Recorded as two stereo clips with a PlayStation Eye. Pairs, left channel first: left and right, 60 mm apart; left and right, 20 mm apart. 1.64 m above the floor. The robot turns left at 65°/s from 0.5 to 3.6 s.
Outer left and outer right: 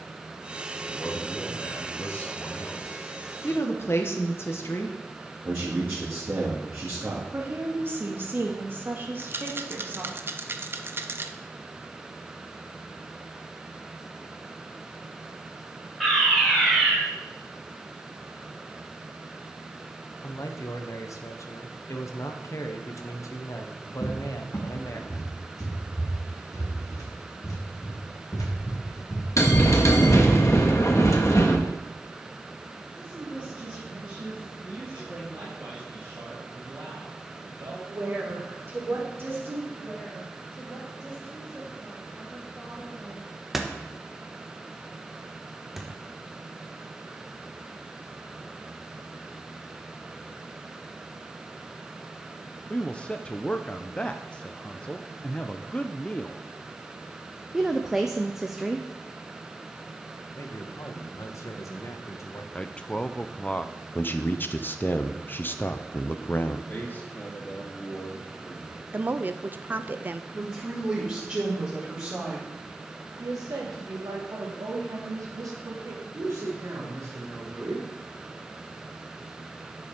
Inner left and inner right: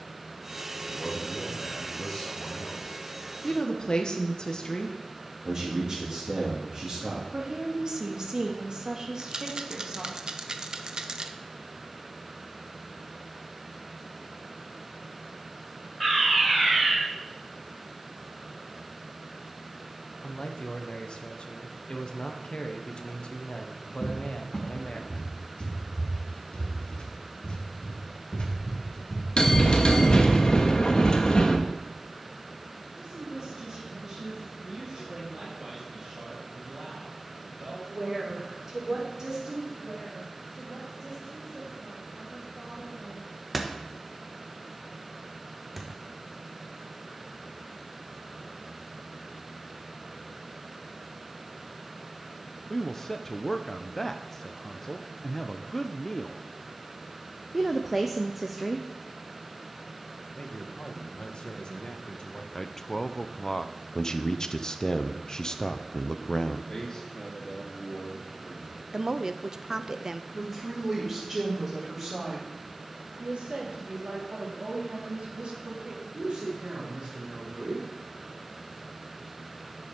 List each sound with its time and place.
0.7 s a man speaking: 140° left, 5.5 m; by 3.0 s 5° right, 5.5 m
3.4 s a woman speaking: 35° left (ahead or behind), 1.2 m; by 5.0 s 45° left (ahead or behind), 1.2 m
5.5 s a man speaking: 35° right (ahead or behind), 3 m
7.3 s a woman speaking: 35° right (ahead or behind), 2.0 m
9.2 s a rattle: 40° right (ahead or behind), 0.7 m
16.0 s a fire alarm: centre (ahead or behind), 5.5 m
20.2 s a man speaking: 60° left (ahead or behind), 1.1 m
24.0 s a cupboard door: 70° left (ahead or behind), 2.0 m
29.4 s a bell: 55° left (ahead or behind), 1.3 m
33.0 s a woman speaking: 25° right (ahead or behind), 3.5 m
34.4 s a man speaking: 35° right (ahead or behind), 6.5 m
37.9 s a woman speaking: 35° right (ahead or behind), 4.5 m
39.8 s a woman speaking: 5° right (ahead or behind), 4 m
43.5 s a door slam: centre (ahead or behind), 1.1 m
45.8 s a thud: 5° right (ahead or behind), 1.4 m
52.7 s a man speaking: 20° left (ahead or behind), 0.5 m
57.5 s a woman speaking: 5° right (ahead or behind), 0.6 m
60.3 s a man speaking: 55° left (ahead or behind), 1.4 m
62.5 s a man speaking: 20° left (ahead or behind), 0.5 m
64.0 s a man speaking: 35° left (ahead or behind), 0.6 m
66.7 s a man speaking: 30° left (ahead or behind), 2.5 m
68.9 s a woman speaking: 30° right (ahead or behind), 0.6 m
70.3 s a woman speaking: 25° right (ahead or behind), 3.5 m
73.2 s a woman speaking: 85° right, 3.5 m
76.0 s a man speaking: 55° right (ahead or behind), 4.5 m